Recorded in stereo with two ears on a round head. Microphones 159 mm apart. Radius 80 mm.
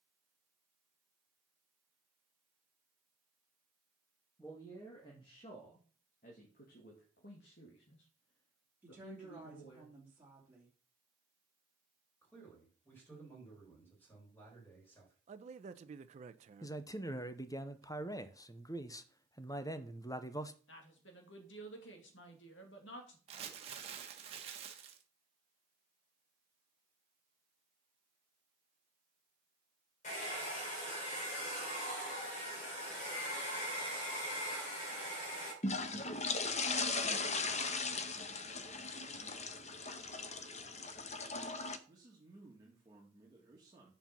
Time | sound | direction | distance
4.4 | a man speaking | 15° left (ahead or behind) | 2 m
8.8 | a woman speaking | 10° right (ahead or behind) | 2.5 m
12.2 | a man speaking | 10° left (ahead or behind) | 4 m
15.3 | a man speaking | 40° right (ahead or behind) | 0.7 m
16.6 | a man speaking | 20° left (ahead or behind) | 0.7 m
20.7 | a woman speaking | 75° left (ahead or behind) | 2.5 m
23.3 | crumpling | 35° right (ahead or behind) | 1.5 m
30.0 | a hair dryer | 40° left (ahead or behind) | 4.5 m
35.6 | a toilet flushing | 40° left (ahead or behind) | 0.7 m
41.9 | a man speaking | 20° right (ahead or behind) | 1.9 m